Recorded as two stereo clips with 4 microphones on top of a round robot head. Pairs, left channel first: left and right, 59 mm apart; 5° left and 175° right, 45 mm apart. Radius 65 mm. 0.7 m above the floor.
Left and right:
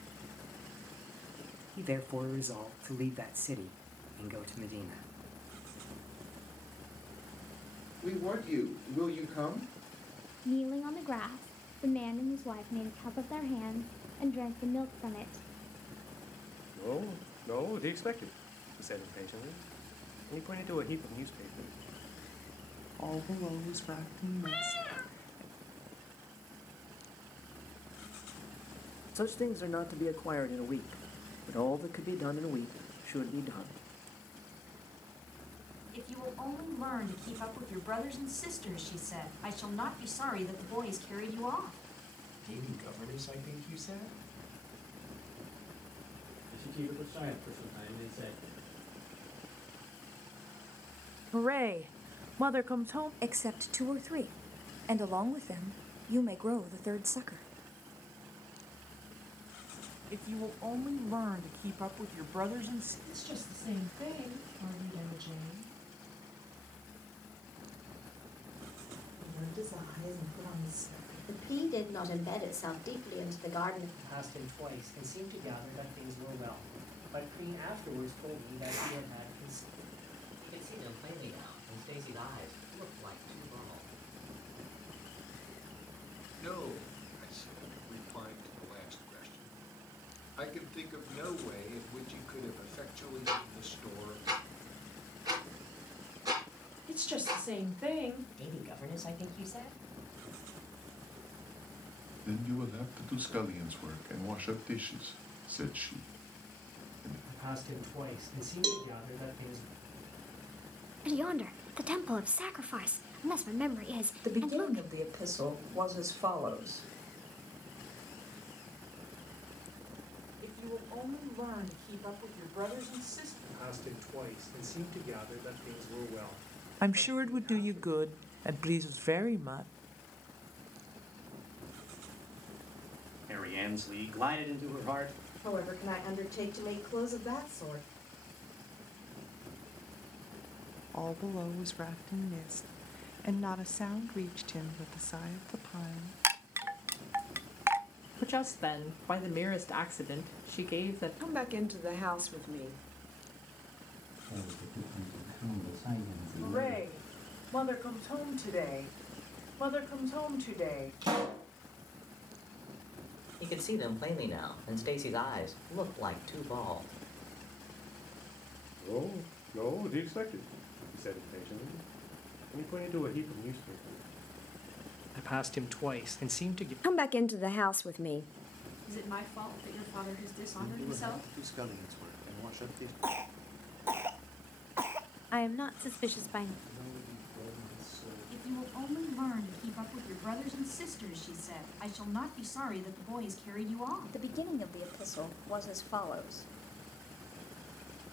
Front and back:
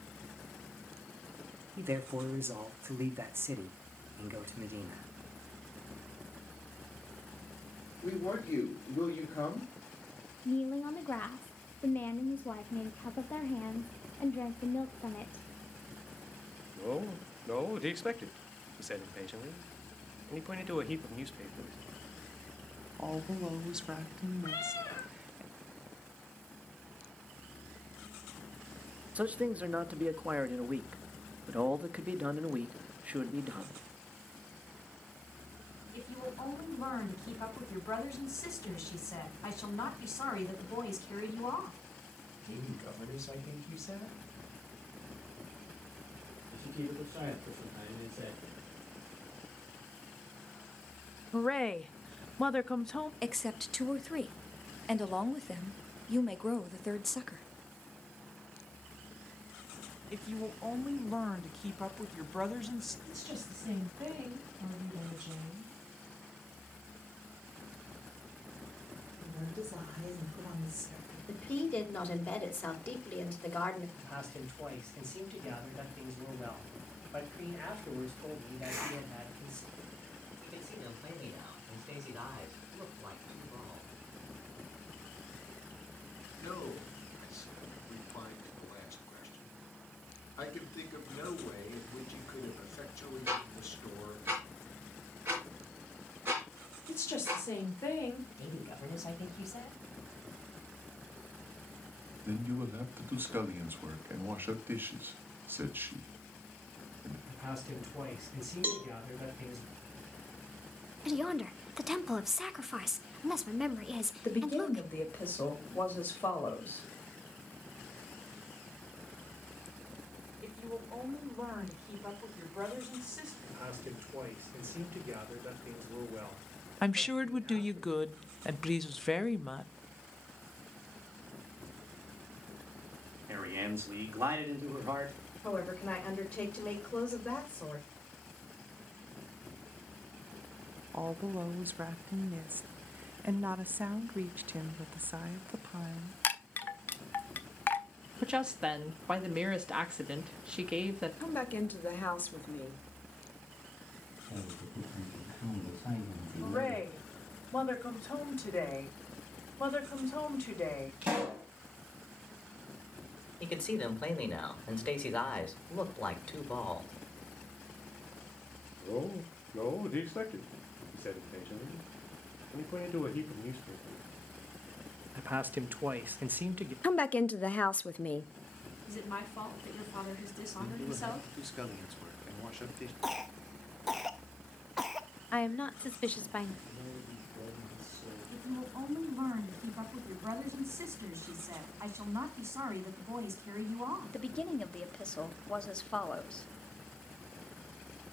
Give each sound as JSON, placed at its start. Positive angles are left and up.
{"t": 1.8, "sound": "a man speaking", "azimuth_deg": -145, "distance_m": 1.0}
{"t": 8.0, "sound": "a man speaking", "azimuth_deg": 10, "distance_m": 2.5}
{"t": 10.4, "sound": "a woman speaking", "azimuth_deg": 25, "distance_m": 0.7}
{"t": 16.8, "sound": "a man speaking", "azimuth_deg": 95, "distance_m": 1.1}
{"t": 23.0, "sound": "a woman speaking", "azimuth_deg": 115, "distance_m": 1.3}
{"t": 24.4, "sound": "a cat meowing", "azimuth_deg": 10, "distance_m": 1.0}
{"t": 29.1, "sound": "a man speaking", "azimuth_deg": 125, "distance_m": 0.9}
{"t": 35.9, "sound": "a woman speaking", "azimuth_deg": 0, "distance_m": 5.0}
{"t": 42.4, "sound": "a woman speaking", "azimuth_deg": 0, "distance_m": 5.5}
{"t": 46.5, "sound": "a man speaking", "azimuth_deg": -135, "distance_m": 4.0}
{"t": 51.3, "sound": "a woman speaking", "azimuth_deg": -70, "distance_m": 0.5}
{"t": 53.2, "sound": "a woman speaking", "azimuth_deg": -80, "distance_m": 0.7}
{"t": 60.1, "sound": "a woman speaking", "azimuth_deg": -80, "distance_m": 1.0}
{"t": 63.0, "sound": "a woman speaking", "azimuth_deg": -95, "distance_m": 6.0}
{"t": 69.2, "sound": "a woman speaking", "azimuth_deg": -115, "distance_m": 6.0}
{"t": 71.3, "sound": "a woman speaking", "azimuth_deg": 55, "distance_m": 3.0}
{"t": 74.0, "sound": "a man speaking", "azimuth_deg": -75, "distance_m": 4.0}
{"t": 78.6, "sound": "a zipper", "azimuth_deg": -100, "distance_m": 5.0}
{"t": 80.4, "sound": "a man speaking", "azimuth_deg": -105, "distance_m": 6.5}
{"t": 86.4, "sound": "a man speaking", "azimuth_deg": 10, "distance_m": 5.5}
{"t": 93.3, "sound": "ticking", "azimuth_deg": -120, "distance_m": 5.5}
{"t": 96.9, "sound": "a woman speaking", "azimuth_deg": -20, "distance_m": 3.0}
{"t": 98.3, "sound": "a woman speaking", "azimuth_deg": 10, "distance_m": 5.0}
{"t": 102.2, "sound": "a man speaking", "azimuth_deg": -150, "distance_m": 1.6}
{"t": 107.3, "sound": "a man speaking", "azimuth_deg": -95, "distance_m": 5.5}
{"t": 108.6, "sound": "a cowbell", "azimuth_deg": -110, "distance_m": 1.5}
{"t": 111.0, "sound": "a woman speaking", "azimuth_deg": -105, "distance_m": 0.9}
{"t": 114.2, "sound": "a woman speaking", "azimuth_deg": -55, "distance_m": 2.5}
{"t": 120.4, "sound": "a woman speaking", "azimuth_deg": -105, "distance_m": 2.5}
{"t": 123.4, "sound": "a man speaking", "azimuth_deg": -130, "distance_m": 2.5}
{"t": 126.8, "sound": "a woman speaking", "azimuth_deg": -75, "distance_m": 0.6}
{"t": 133.3, "sound": "a man speaking", "azimuth_deg": -140, "distance_m": 2.5}
{"t": 135.4, "sound": "a woman speaking", "azimuth_deg": 65, "distance_m": 2.5}
{"t": 140.9, "sound": "a woman speaking", "azimuth_deg": 160, "distance_m": 0.6}
{"t": 146.2, "sound": "a chime", "azimuth_deg": -40, "distance_m": 0.6}
{"t": 148.2, "sound": "a woman speaking", "azimuth_deg": 120, "distance_m": 1.0}
{"t": 151.2, "sound": "a woman speaking", "azimuth_deg": -35, "distance_m": 1.4}
{"t": 154.3, "sound": "a man speaking", "azimuth_deg": -60, "distance_m": 4.0}
{"t": 156.4, "sound": "a woman speaking", "azimuth_deg": 35, "distance_m": 4.5}
{"t": 161.0, "sound": "a pop", "azimuth_deg": -110, "distance_m": 5.5}
{"t": 163.4, "sound": "a man speaking", "azimuth_deg": 60, "distance_m": 3.0}
{"t": 168.8, "sound": "a man speaking", "azimuth_deg": 45, "distance_m": 1.2}
{"t": 175.2, "sound": "a man speaking", "azimuth_deg": 170, "distance_m": 1.0}
{"t": 176.8, "sound": "a woman speaking", "azimuth_deg": 45, "distance_m": 0.5}
{"t": 178.9, "sound": "a woman speaking", "azimuth_deg": 30, "distance_m": 4.0}
{"t": 180.6, "sound": "a man speaking", "azimuth_deg": -85, "distance_m": 1.4}
{"t": 183.0, "sound": "a cough", "azimuth_deg": -95, "distance_m": 0.6}
{"t": 185.3, "sound": "a woman speaking", "azimuth_deg": 45, "distance_m": 0.7}
{"t": 186.6, "sound": "a man speaking", "azimuth_deg": -135, "distance_m": 4.0}
{"t": 188.3, "sound": "a woman speaking", "azimuth_deg": 180, "distance_m": 2.0}
{"t": 194.1, "sound": "a woman speaking", "azimuth_deg": 70, "distance_m": 1.1}